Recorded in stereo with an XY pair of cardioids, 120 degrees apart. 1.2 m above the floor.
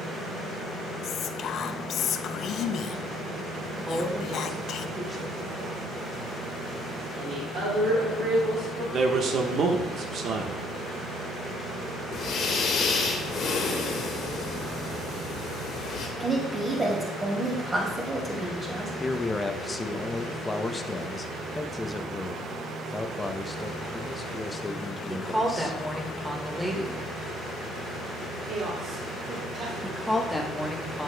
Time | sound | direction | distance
1.0 | whispering | 60° left | 0.5 m
3.9 | a woman speaking | 25° right | 2 m
7.2 | a woman speaking | 70° right | 3.5 m
8.9 | a man speaking | 55° right | 1.3 m
12.1 | breathing | 65° left | 1.7 m
16.2 | a woman speaking | 20° right | 2 m
19.0 | a man speaking | 20° left | 0.7 m
25.1 | a woman speaking | 10° right | 1.7 m
28.4 | a man speaking | 50° right | 2.5 m
29.8 | a woman speaking | 5° left | 1.2 m